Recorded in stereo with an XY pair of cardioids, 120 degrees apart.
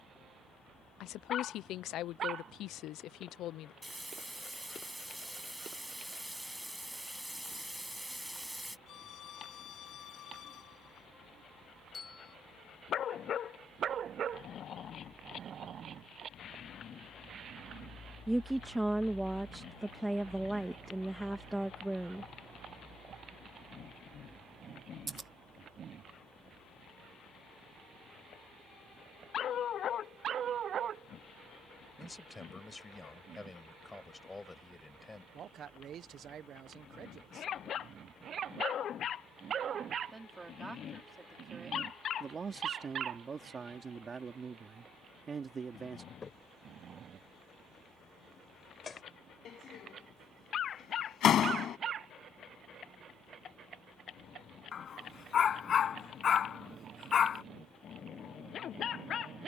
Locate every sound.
1.0 s a woman speaking: 70° left
3.8 s frying: 10° right
8.9 s a violin: 60° left
11.9 s a bell: 25° left
18.3 s a woman speaking: 10° right
25.1 s scissors: 35° right
32.0 s a man speaking: 15° left
35.3 s a man speaking: 55° right
40.1 s a woman speaking: 20° right
42.2 s a man speaking: 35° right
46.2 s a crack: 30° left
49.5 s a door slam: 50° left
54.7 s a dog barking: 45° left